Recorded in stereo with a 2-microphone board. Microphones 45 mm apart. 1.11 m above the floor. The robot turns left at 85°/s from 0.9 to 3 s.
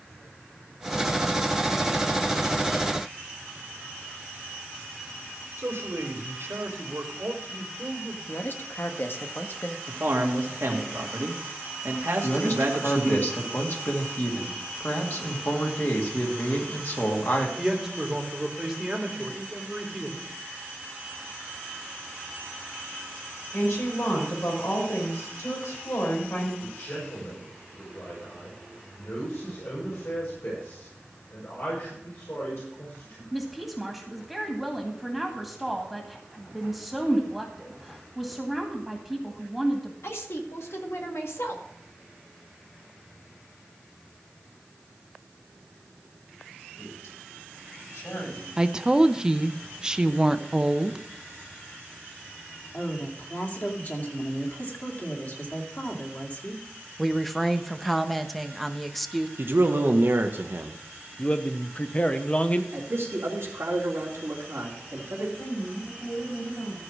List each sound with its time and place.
5.6 s a man speaking: 70° right (ahead or behind), 2.5 m
8.3 s a man speaking: 50° left (ahead or behind), 1.2 m
9.9 s a man speaking: 70° right (ahead or behind), 2 m
12.2 s a man speaking: 55° left (ahead or behind), 2 m
17.6 s a man speaking: 5° right (ahead or behind), 3 m
23.5 s a woman speaking: 85° left, 4 m
26.6 s a man speaking: 75° left (ahead or behind), 5 m
33.3 s a woman speaking: centre (ahead or behind), 1.7 m
40.0 s a woman speaking: 75° left (ahead or behind), 1.8 m
46.8 s a man speaking: 85° left, 6 m
48.6 s a woman speaking: 15° right (ahead or behind), 0.6 m
52.7 s a woman speaking: 40° left (ahead or behind), 2 m
57.0 s a woman speaking: 5° left (ahead or behind), 0.7 m
59.4 s a man speaking: 55° right (ahead or behind), 0.8 m
61.2 s a man speaking: 30° left (ahead or behind), 0.7 m
62.7 s a man speaking: 75° right (ahead or behind), 2.5 m
65.4 s a woman speaking: 65° left (ahead or behind), 5 m